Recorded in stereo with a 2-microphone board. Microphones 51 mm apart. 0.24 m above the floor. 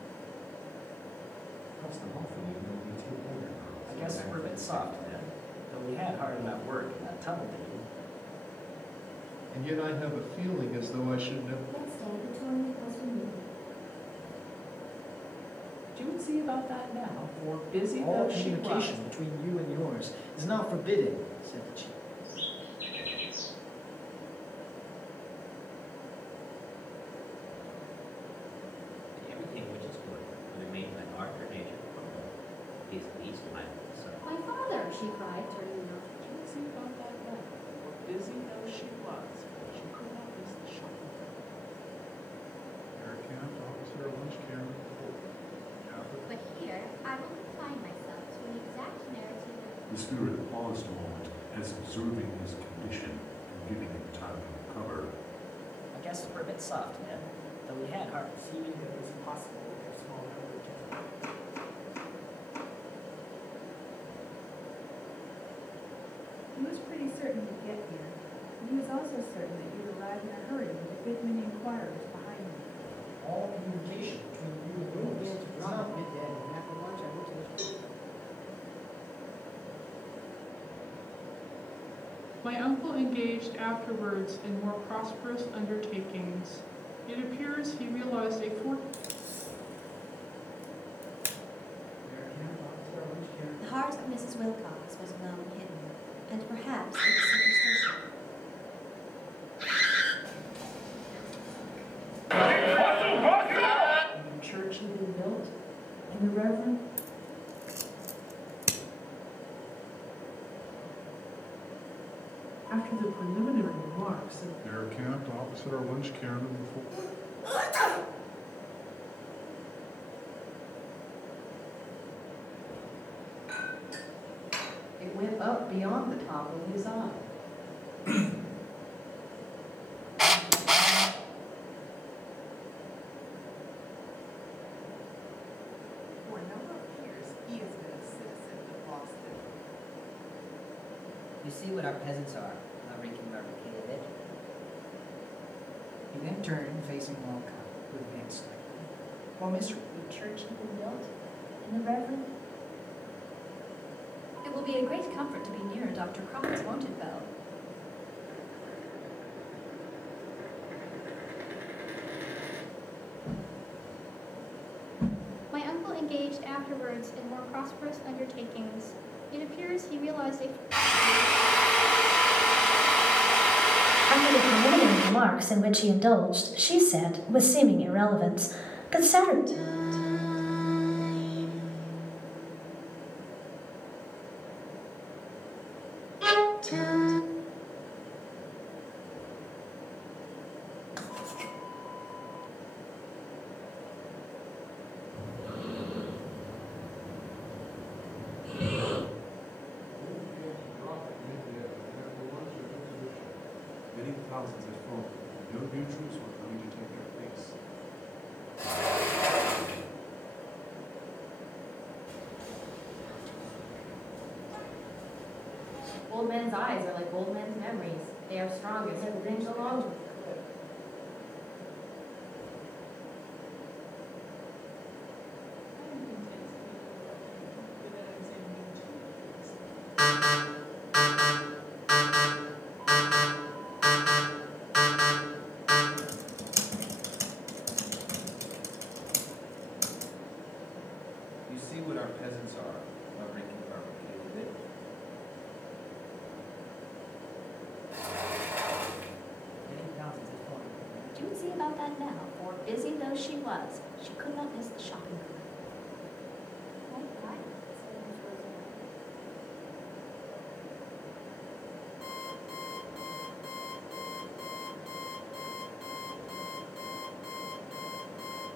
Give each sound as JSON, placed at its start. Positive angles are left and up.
{"t": 1.8, "sound": "a man speaking", "side_deg": 35, "distance_m": 2.0}
{"t": 3.9, "sound": "a man speaking", "side_deg": -25, "distance_m": 1.2}
{"t": 9.5, "sound": "a man speaking", "side_deg": -25, "distance_m": 1.4}
{"t": 11.7, "sound": "a woman speaking", "side_deg": 30, "distance_m": 3.0}
{"t": 16.0, "sound": "a woman speaking", "side_deg": -20, "distance_m": 1.0}
{"t": 18.0, "sound": "a man speaking", "side_deg": 40, "distance_m": 1.7}
{"t": 22.2, "sound": "a bird", "side_deg": -40, "distance_m": 3.0}
{"t": 29.2, "sound": "a man speaking", "side_deg": 45, "distance_m": 3.0}
{"t": 34.2, "sound": "a woman speaking", "side_deg": 55, "distance_m": 2.5}
{"t": 36.2, "sound": "a woman speaking", "side_deg": -15, "distance_m": 1.3}
{"t": 43.0, "sound": "a man speaking", "side_deg": 30, "distance_m": 1.1}
{"t": 46.3, "sound": "a woman speaking", "side_deg": 25, "distance_m": 1.6}
{"t": 49.9, "sound": "a man speaking", "side_deg": 55, "distance_m": 2.5}
{"t": 55.9, "sound": "a man speaking", "side_deg": 10, "distance_m": 1.0}
{"t": 58.3, "sound": "a man speaking", "side_deg": 45, "distance_m": 2.5}
{"t": 60.9, "sound": "chopping", "side_deg": 80, "distance_m": 3.0}
{"t": 66.6, "sound": "a woman speaking", "side_deg": 40, "distance_m": 1.7}
{"t": 73.2, "sound": "a man speaking", "side_deg": -35, "distance_m": 1.5}
{"t": 74.8, "sound": "a man speaking", "side_deg": 40, "distance_m": 3.0}
{"t": 77.6, "sound": "a cowbell", "side_deg": -35, "distance_m": 2.5}
{"t": 82.4, "sound": "a woman speaking", "side_deg": 15, "distance_m": 1.8}
{"t": 88.9, "sound": "tape being pulled", "side_deg": -45, "distance_m": 0.9}
{"t": 92.1, "sound": "a man speaking", "side_deg": 45, "distance_m": 1.4}
{"t": 93.6, "sound": "a woman speaking", "side_deg": 10, "distance_m": 1.2}
{"t": 96.9, "sound": "a scream", "side_deg": 15, "distance_m": 1.2}
{"t": 100.2, "sound": "whispering", "side_deg": 15, "distance_m": 1.2}
{"t": 102.3, "sound": "a shout", "side_deg": 5, "distance_m": 0.9}
{"t": 104.1, "sound": "a woman speaking", "side_deg": 35, "distance_m": 1.6}
{"t": 107.0, "sound": "scissors", "side_deg": -65, "distance_m": 0.7}
{"t": 112.7, "sound": "a woman speaking", "side_deg": 35, "distance_m": 2.5}
{"t": 114.6, "sound": "a man speaking", "side_deg": 15, "distance_m": 1.0}
{"t": 116.9, "sound": "a sneeze", "side_deg": 30, "distance_m": 3.0}
{"t": 123.5, "sound": "a clink", "side_deg": -20, "distance_m": 3.5}
{"t": 125.0, "sound": "a woman speaking", "side_deg": -10, "distance_m": 1.5}
{"t": 128.1, "sound": "throat clearing", "side_deg": 75, "distance_m": 1.5}
{"t": 130.2, "sound": "a camera shutter", "side_deg": -5, "distance_m": 0.6}
{"t": 136.3, "sound": "a woman speaking", "side_deg": -10, "distance_m": 1.5}
{"t": 141.4, "sound": "a man speaking", "side_deg": 25, "distance_m": 1.1}
{"t": 146.1, "sound": "a man speaking", "side_deg": -25, "distance_m": 1.3}
{"t": 149.8, "sound": "a woman speaking", "side_deg": -25, "distance_m": 1.7}
{"t": 154.4, "sound": "a woman speaking", "side_deg": -15, "distance_m": 1.3}
{"t": 156.4, "sound": "a dropped coin", "side_deg": -40, "distance_m": 1.3}
{"t": 163.3, "sound": "a whoosh", "side_deg": -40, "distance_m": 2.0}
{"t": 165.5, "sound": "a woman speaking", "side_deg": 10, "distance_m": 1.0}
{"t": 170.7, "sound": "a drill", "side_deg": 25, "distance_m": 3.0}
{"t": 174.1, "sound": "a woman speaking", "side_deg": -25, "distance_m": 1.2}
{"t": 179.5, "sound": "singing", "side_deg": 20, "distance_m": 0.6}
{"t": 186.2, "sound": "a violin", "side_deg": -10, "distance_m": 0.7}
{"t": 191.0, "sound": "writing", "side_deg": -15, "distance_m": 1.4}
{"t": 195.1, "sound": "breathing", "side_deg": 5, "distance_m": 3.0}
{"t": 199.9, "sound": "a man speaking", "side_deg": -35, "distance_m": 2.5}
{"t": 203.9, "sound": "a man speaking", "side_deg": -10, "distance_m": 2.0}
{"t": 208.6, "sound": "a sliding door", "side_deg": 65, "distance_m": 3.0}
{"t": 212.1, "sound": "whispering", "side_deg": 25, "distance_m": 3.5}
{"t": 216.1, "sound": "a woman speaking", "side_deg": -30, "distance_m": 1.1}
{"t": 218.8, "sound": "a woman speaking", "side_deg": 15, "distance_m": 2.5}
{"t": 225.8, "sound": "a woman speaking", "side_deg": 60, "distance_m": 2.5}
{"t": 230.0, "sound": "an alarm", "side_deg": 5, "distance_m": 3.5}
{"t": 236.0, "sound": "typing on a keyboard", "side_deg": -80, "distance_m": 0.9}
{"t": 241.5, "sound": "a man speaking", "side_deg": 40, "distance_m": 1.4}
{"t": 247.9, "sound": "a sliding door", "side_deg": -40, "distance_m": 1.0}
{"t": 249.7, "sound": "a man speaking", "side_deg": 5, "distance_m": 1.1}
{"t": 251.2, "sound": "a woman speaking", "side_deg": 15, "distance_m": 1.3}
{"t": 256.9, "sound": "a woman speaking", "side_deg": -35, "distance_m": 2.0}
{"t": 262.0, "sound": "an alarm clock", "side_deg": 0, "distance_m": 3.0}